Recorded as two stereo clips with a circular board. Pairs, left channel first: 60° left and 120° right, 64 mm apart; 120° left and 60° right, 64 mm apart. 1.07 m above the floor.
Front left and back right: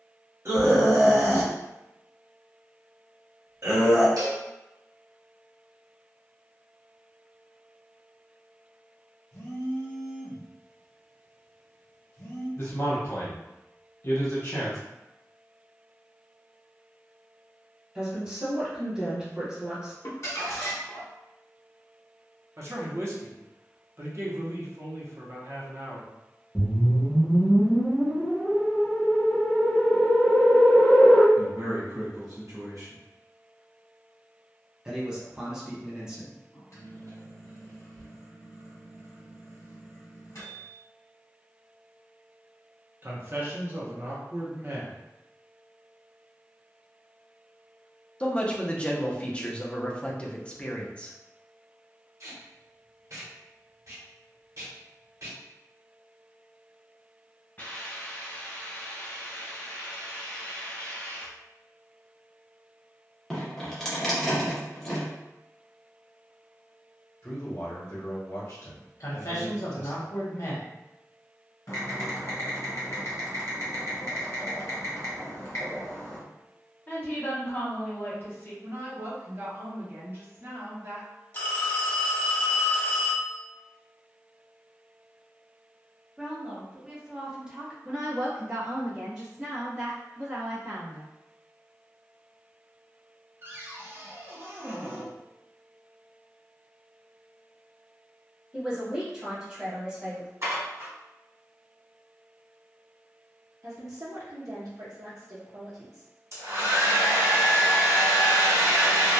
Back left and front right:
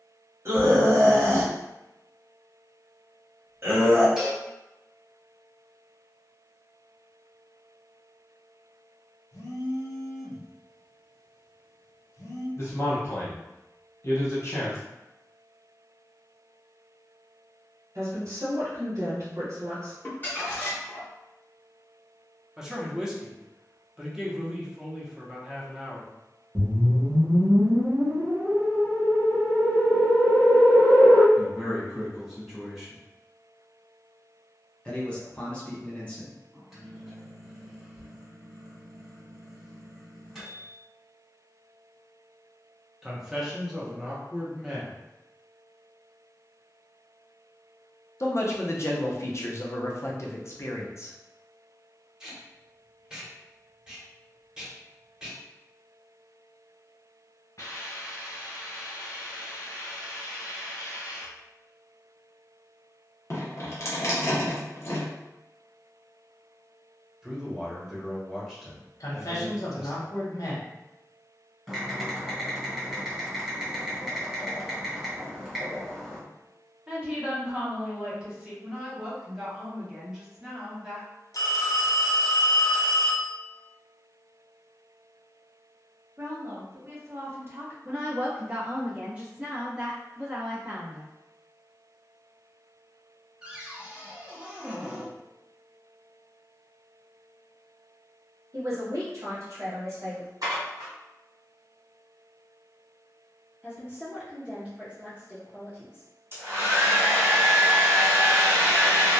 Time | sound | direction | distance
0.5 | a scream | 95° right | 1.1 m
4.2 | a cowbell | 140° right | 0.9 m
9.3 | a phone buzzing | 105° left | 0.7 m
12.6 | a man speaking | 90° left | 1.1 m
17.9 | a woman speaking | 45° right | 1.2 m
20.0 | crumpling | 75° left | 0.8 m
22.6 | a man speaking | 135° right | 0.7 m
26.6 | a whoosh | 25° right | 0.7 m
31.4 | a man speaking | 145° right | 1.2 m
34.9 | a man speaking | 175° left | 0.6 m
36.5 | a microwave | 25° left | 1.2 m
43.0 | a man speaking | 140° right | 0.7 m
48.2 | a man speaking | 125° left | 0.5 m
52.2 | tape being pulled | 135° right | 1.0 m
57.6 | a hiss | 115° left | 1.2 m
63.3 | dripping | 140° left | 0.9 m
67.2 | a man speaking | 25° left | 1.1 m
69.0 | a man speaking | 95° left | 0.9 m
71.7 | typing on a keyboard | 30° left | 1.3 m
76.9 | a woman speaking | 10° left | 1.0 m
78.6 | a woman speaking | 135° right | 0.9 m
81.3 | a phone ringing | 120° left | 0.6 m
86.2 | a woman speaking | 50° right | 0.7 m
87.8 | a woman speaking | 70° right | 0.7 m
93.4 | a cupboard door | 120° right | 0.5 m
98.5 | a man speaking | 45° right | 1.1 m
100.4 | dishes clattering | 75° right | 1.1 m
103.6 | a woman speaking | 130° right | 0.7 m
106.3 | a hair dryer | 100° right | 0.8 m